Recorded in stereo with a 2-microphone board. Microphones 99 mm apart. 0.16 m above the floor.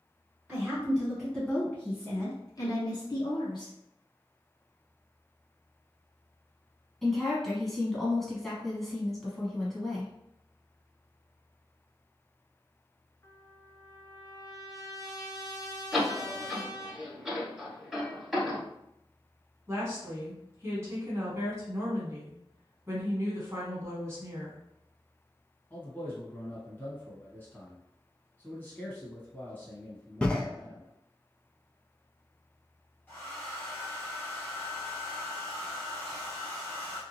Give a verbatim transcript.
"I happened to look at the boat," he said, "and I missed the oars." In character, he seemed almost exactly the same as before he went away. Lastly, he had taken Albert to Normandy when he knew the final blow was near. All the boys were grown up and done for by this time, so it is scarcely worthwhile saying anything more about them.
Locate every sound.
0.5 s a woman speaking: 15° right (ahead or behind), 1.3 m; by 3.7 s 55° left (ahead or behind), 1.7 m
7.0 s a woman speaking: 5° left (ahead or behind), 1.1 m
13.2 s a trumpet: 40° left (ahead or behind), 0.6 m
15.9 s a door slam: centre (ahead or behind), 1.6 m
19.7 s a woman speaking: 25° right (ahead or behind), 1.1 m
25.7 s a man speaking: 20° left (ahead or behind), 1.2 m
30.2 s a door slam: 10° left (ahead or behind), 0.7 m
33.1 s a hair dryer: 20° left (ahead or behind), 1.7 m